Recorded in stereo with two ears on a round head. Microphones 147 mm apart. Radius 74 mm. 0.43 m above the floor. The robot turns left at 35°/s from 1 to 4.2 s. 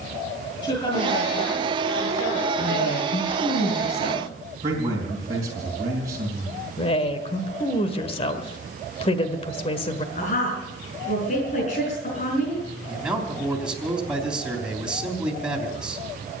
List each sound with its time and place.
0.6 s a woman speaking: 145° left, 8 m; by 2.5 s 95° left, 8 m
2.6 s a woman speaking: 90° left, 2.5 m; by 4.3 s 35° left, 2.5 m
4.6 s a man speaking: 20° right (ahead or behind), 4 m
6.8 s a woman speaking: 35° left (ahead or behind), 1.6 m
10.2 s a woman speaking: 45° left (ahead or behind), 5.5 m
12.9 s a man speaking: 5° right (ahead or behind), 3.5 m